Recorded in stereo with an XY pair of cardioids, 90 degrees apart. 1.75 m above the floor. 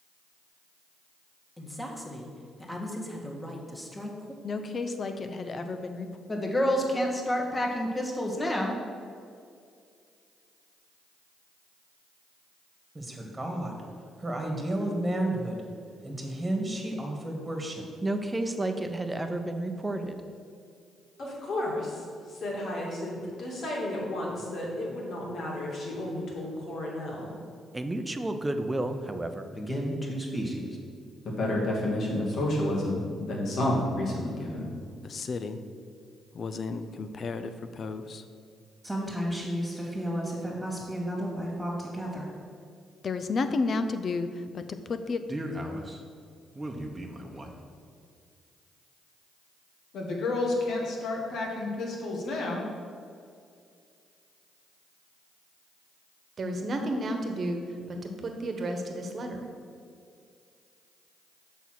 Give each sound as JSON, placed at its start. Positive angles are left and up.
{"t": 1.6, "sound": "a woman speaking", "azimuth_deg": 10, "distance_m": 1.8}
{"t": 4.4, "sound": "a woman speaking", "azimuth_deg": 45, "distance_m": 0.8}
{"t": 6.3, "sound": "a woman speaking", "azimuth_deg": 25, "distance_m": 1.6}
{"t": 12.9, "sound": "a woman speaking", "azimuth_deg": -20, "distance_m": 1.8}
{"t": 18.0, "sound": "a woman speaking", "azimuth_deg": -15, "distance_m": 0.8}
{"t": 21.2, "sound": "a woman speaking", "azimuth_deg": 60, "distance_m": 2.5}
{"t": 27.7, "sound": "a man speaking", "azimuth_deg": -15, "distance_m": 0.7}
{"t": 29.5, "sound": "a man speaking", "azimuth_deg": 15, "distance_m": 1.6}
{"t": 31.2, "sound": "a man speaking", "azimuth_deg": 65, "distance_m": 2.0}
{"t": 35.0, "sound": "a man speaking", "azimuth_deg": 50, "distance_m": 0.6}
{"t": 38.8, "sound": "a woman speaking", "azimuth_deg": -10, "distance_m": 2.0}
{"t": 43.0, "sound": "a woman speaking", "azimuth_deg": 50, "distance_m": 0.6}
{"t": 45.3, "sound": "a man speaking", "azimuth_deg": -15, "distance_m": 1.0}
{"t": 49.9, "sound": "a woman speaking", "azimuth_deg": 70, "distance_m": 1.9}
{"t": 56.4, "sound": "a woman speaking", "azimuth_deg": -45, "distance_m": 1.2}